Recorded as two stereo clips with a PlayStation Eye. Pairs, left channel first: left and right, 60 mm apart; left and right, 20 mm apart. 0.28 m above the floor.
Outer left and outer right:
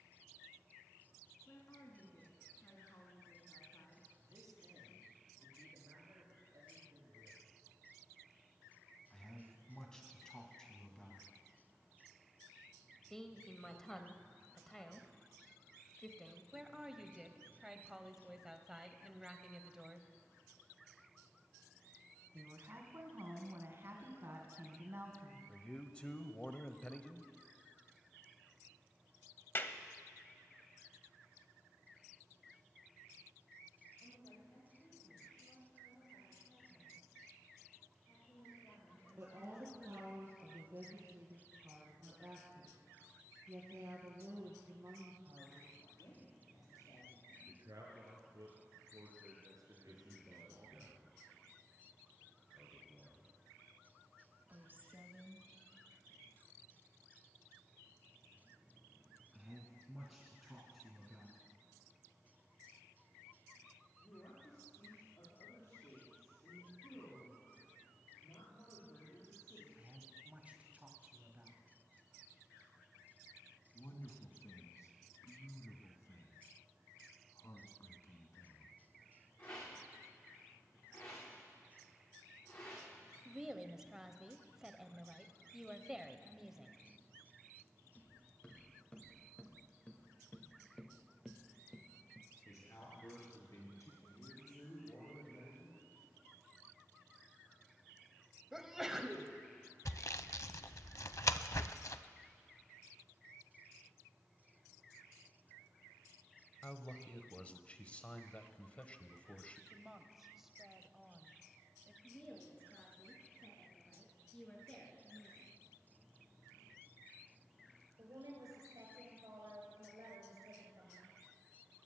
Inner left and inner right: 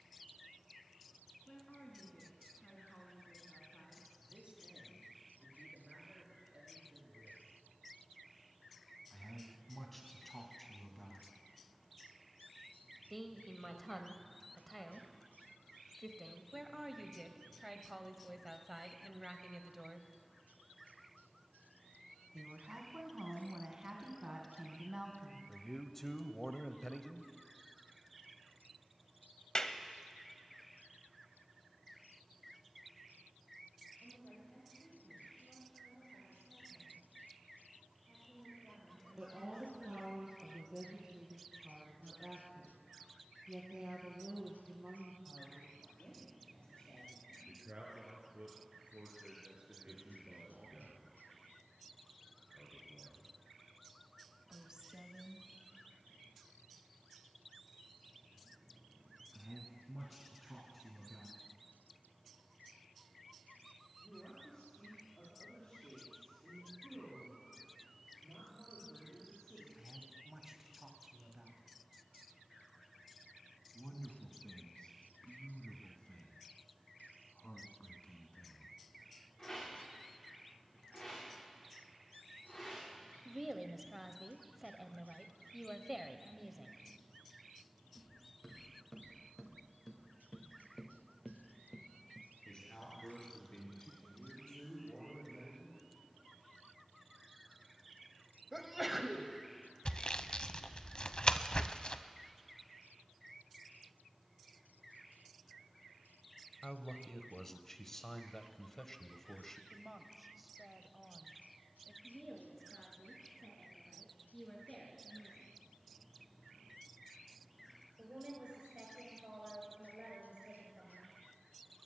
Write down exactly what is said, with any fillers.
When are you trying to call me this last time? This Sam would be the matter of everything good. I have much to talk to you about. Being in my tongue, a tail. Fifteen. Where are you, Dick? Cried Polly's voice outside and rapping at the door. They were halfway home when a happy thought came to Malcolm. Are you too, Warner and Pennington? But all the powers of the vegetative part are active, yet they are the lowest among the powers. We travel on foot towards their destination by all of the water. Oh, seven. I have much to talk to you about. You are to speak of other states in the plural, not however in the city. I have much to talk to you about. Wonderful things, beautiful things, heartbreaking things. Really, Miss Crosby, said Edna Wright, you are very amusing. His outburst of being you too, Warner and Pennington? How lucky it was that she signed that confession before she... The months sped on. Really, Miss Crosby, said Edna Wright, you are very amusing. The woman was suspected to fall out when a letter was taken from her.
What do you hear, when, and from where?
1.5 s a woman speaking: 60° left (ahead or behind), 2.5 m
4.2 s a man speaking: 60° right (ahead or behind), 5 m
9.1 s a man speaking: 10° left (ahead or behind), 2.5 m
13.1 s a woman speaking: 10° left (ahead or behind), 1.4 m
16.5 s a woman speaking: 10° right (ahead or behind), 1.2 m
22.3 s a woman speaking: 40° right (ahead or behind), 2.5 m
25.5 s a man speaking: 20° left (ahead or behind), 0.9 m
29.6 s a clap: 40° left (ahead or behind), 0.8 m
34.0 s a woman speaking: 65° left (ahead or behind), 7.5 m
39.2 s a woman speaking: 45° right (ahead or behind), 6.5 m
45.8 s a man speaking: 80° left, 7 m
47.5 s a man speaking: 80° right, 4.5 m
49.9 s a man speaking: 20° right (ahead or behind), 3 m
54.5 s a woman speaking: 40° right (ahead or behind), 1.3 m
59.3 s a man speaking: centre (ahead or behind), 2.5 m
64.0 s a woman speaking: 80° left, 6 m
69.8 s a man speaking: 25° right (ahead or behind), 1.6 m
73.7 s a man speaking: 55° left (ahead or behind), 2.0 m
79.4 s a rattle: 40° left (ahead or behind), 6 m
83.2 s a woman speaking: 10° right (ahead or behind), 0.9 m
88.0 s footsteps: 20° left (ahead or behind), 4.5 m; by 92.3 s 35° right (ahead or behind), 1.3 m
92.5 s a man speaking: 60° left (ahead or behind), 5 m
94.0 s a man speaking: 65° left (ahead or behind), 8 m
98.5 s a sneeze: 5° right (ahead or behind), 1.4 m
99.8 s sawing: 60° left (ahead or behind), 0.5 m
106.6 s a man speaking: 20° left (ahead or behind), 0.9 m
109.7 s a woman speaking: 5° right (ahead or behind), 1.1 m
112.0 s a woman speaking: 25° left (ahead or behind), 3.5 m
118.0 s a woman speaking: 75° right (ahead or behind), 4.5 m